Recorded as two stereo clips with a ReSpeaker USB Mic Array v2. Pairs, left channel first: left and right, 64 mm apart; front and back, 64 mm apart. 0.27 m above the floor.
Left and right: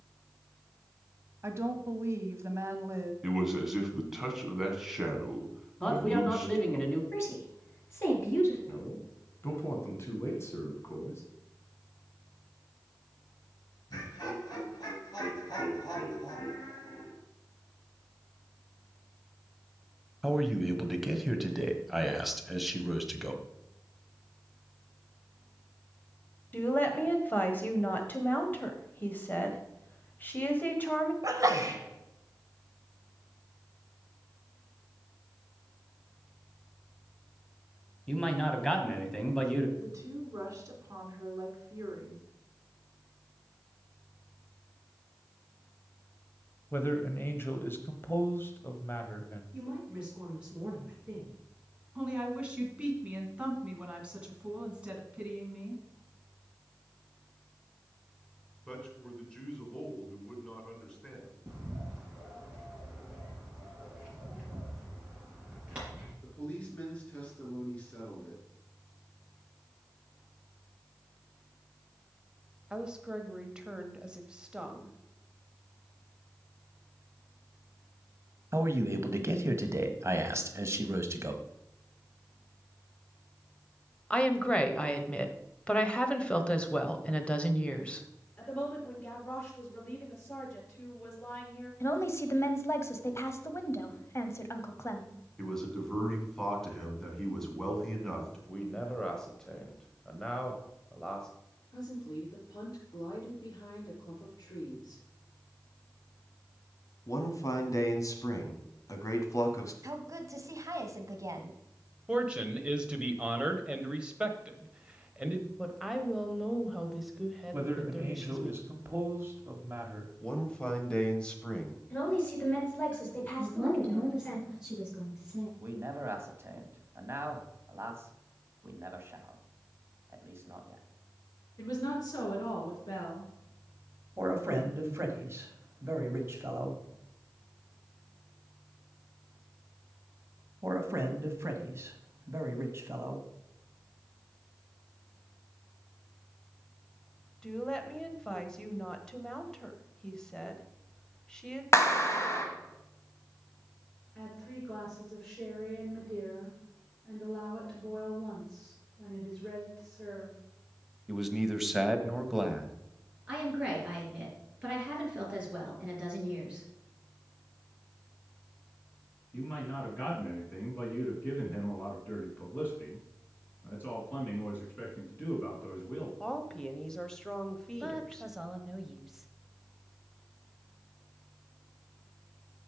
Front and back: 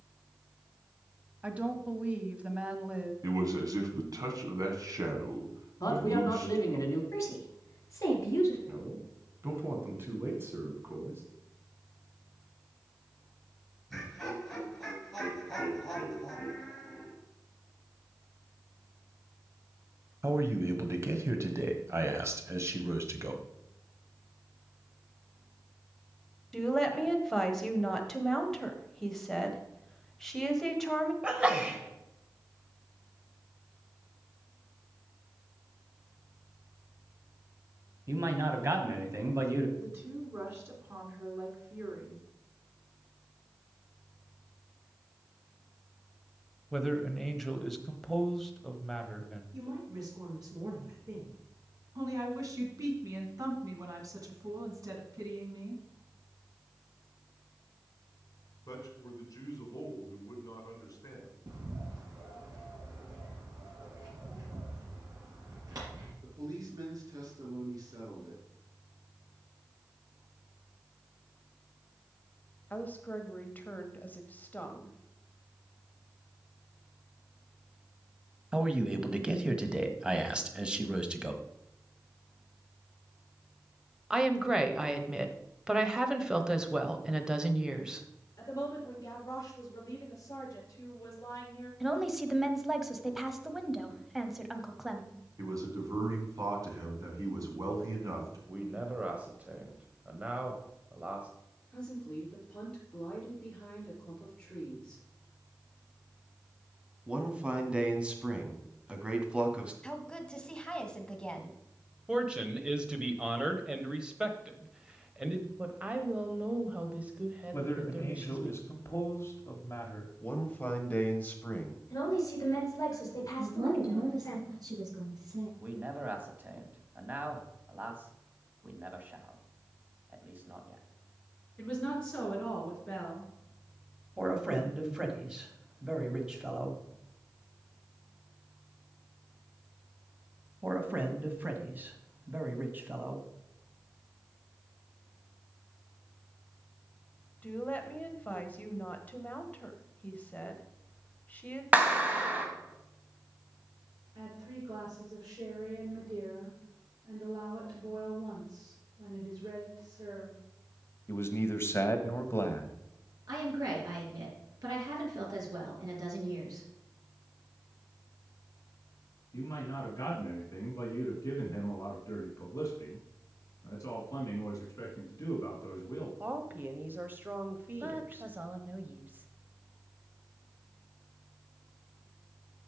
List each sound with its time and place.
1.4 s a woman speaking: 115° right, 1.4 m
3.2 s a man speaking: 175° right, 2 m
5.8 s a man speaking: 20° left, 2 m
7.1 s a woman speaking: 40° left, 4 m
8.7 s a man speaking: 135° left, 3 m
13.9 s laughter: 85° left, 4.5 m
20.2 s a man speaking: 175° right, 1.4 m
26.5 s a woman speaking: 80° left, 1.5 m
31.2 s a sneeze: 115° right, 2.5 m
38.1 s a man speaking: 165° left, 1.9 m
39.8 s a woman speaking: 130° right, 3 m
46.7 s a man speaking: 85° left, 1.3 m
49.5 s a woman speaking: 160° right, 5 m
52.0 s a woman speaking: 160° right, 2.5 m
58.7 s a man speaking: 20° left, 3 m
61.5 s a bird: 160° right, 6 m
66.2 s a man speaking: 160° left, 4 m
72.7 s a woman speaking: 25° right, 1.4 m
78.5 s a man speaking: 110° right, 1.2 m
84.1 s a woman speaking: 125° left, 1.0 m
88.4 s a woman speaking: 35° left, 5 m
91.8 s a woman speaking: 95° left, 1.2 m
95.4 s a man speaking: 175° left, 3 m
98.5 s a man speaking: 155° left, 1.3 m
101.7 s a woman speaking: 75° left, 4.5 m
107.1 s a man speaking: 110° left, 1.8 m
109.8 s a woman speaking: 75° right, 1.6 m
112.1 s a man speaking: 130° right, 0.9 m
115.6 s a woman speaking: 175° right, 1.0 m
117.5 s a man speaking: 35° right, 1.3 m
120.2 s a man speaking: 35° left, 1.0 m
121.9 s a woman speaking: 30° left, 4 m
123.4 s a woman speaking: 170° right, 5 m
125.6 s a man speaking: 125° right, 1.7 m
131.6 s a woman speaking: 75° left, 4 m
134.2 s a man speaking: 110° right, 1.9 m
140.6 s a man speaking: 125° right, 1.5 m
147.4 s a woman speaking: 25° left, 1.2 m
151.7 s a clap: 120° left, 1.7 m
154.2 s a woman speaking: 175° left, 5 m
161.1 s a man speaking: 5° right, 1.1 m
163.3 s a woman speaking: 160° right, 4.5 m
169.3 s a man speaking: 35° left, 2 m
176.2 s a woman speaking: 160° left, 1.0 m
177.8 s a woman speaking: 170° right, 1.1 m